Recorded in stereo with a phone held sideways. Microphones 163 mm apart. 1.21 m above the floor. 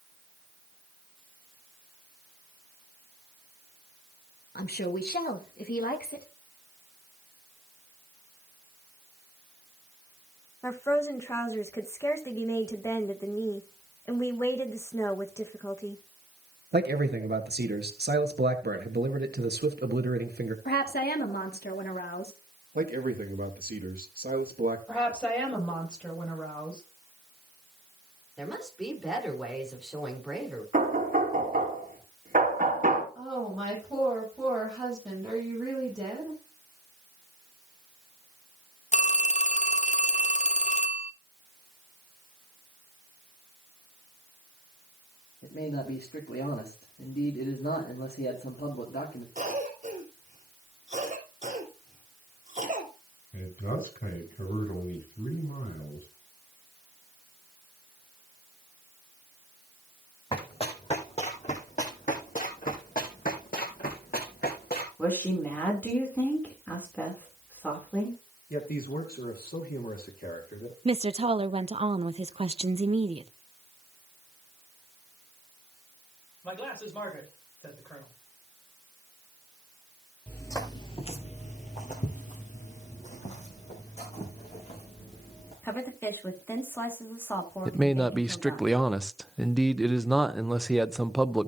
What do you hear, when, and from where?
4.5 s a woman speaking: 80° left, 1.1 m; by 6.3 s 65° left (ahead or behind), 2.5 m
10.6 s a woman speaking: 15° left (ahead or behind), 1.3 m
16.7 s a man speaking: 85° right, 1.3 m
20.6 s a woman speaking: 75° left (ahead or behind), 2 m
22.8 s a man speaking: 65° right (ahead or behind), 1.9 m
24.9 s a woman speaking: 5° left (ahead or behind), 6 m
28.4 s a woman speaking: 5° right (ahead or behind), 4 m
30.7 s knocking: 60° right (ahead or behind), 3 m
33.1 s a woman speaking: centre (ahead or behind), 7 m
38.9 s a phone ringing: 45° left (ahead or behind), 0.6 m
45.4 s a man speaking: 85° left, 2.5 m
49.4 s a cough: 45° right (ahead or behind), 3.5 m
53.3 s a man speaking: 60° left (ahead or behind), 5 m
60.3 s running footsteps: 35° left (ahead or behind), 2.5 m; by 64.9 s 70° left (ahead or behind), 3 m
65.0 s a woman speaking: 10° left (ahead or behind), 3 m
68.5 s a man speaking: 65° left (ahead or behind), 1.9 m
70.8 s a woman speaking: 40° right (ahead or behind), 0.5 m
76.4 s a man speaking: 10° left (ahead or behind), 6 m
80.3 s footsteps: 10° left (ahead or behind), 1.8 m; by 85.5 s 40° left (ahead or behind), 6.5 m
85.6 s a woman speaking: 15° left (ahead or behind), 2 m
87.7 s a man speaking: 5° left (ahead or behind), 0.6 m